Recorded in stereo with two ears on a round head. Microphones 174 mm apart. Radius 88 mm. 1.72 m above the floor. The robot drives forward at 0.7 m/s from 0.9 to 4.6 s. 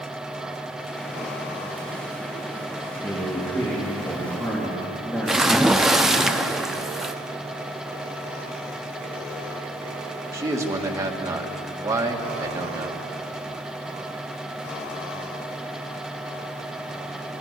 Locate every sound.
3.0 s a man speaking: 15° left (ahead or behind), 3 m; by 6.3 s 10° left (ahead or behind), 4 m
5.3 s a splash: centre (ahead or behind), 0.7 m
10.3 s a man speaking: 15° right (ahead or behind), 1.8 m